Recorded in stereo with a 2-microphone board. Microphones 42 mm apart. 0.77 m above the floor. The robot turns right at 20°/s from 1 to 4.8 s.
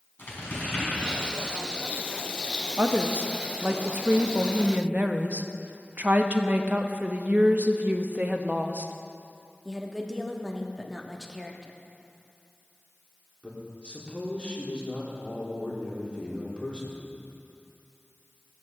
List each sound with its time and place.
0.2 s a squeak: 50° left (ahead or behind), 4 m; by 1.2 s 45° left (ahead or behind), 4 m
2.8 s a woman speaking: 100° right, 0.6 m; by 8.9 s 60° right, 0.6 m
9.7 s a woman speaking: 5° left (ahead or behind), 1.0 m
13.4 s a man speaking: 25° left (ahead or behind), 2 m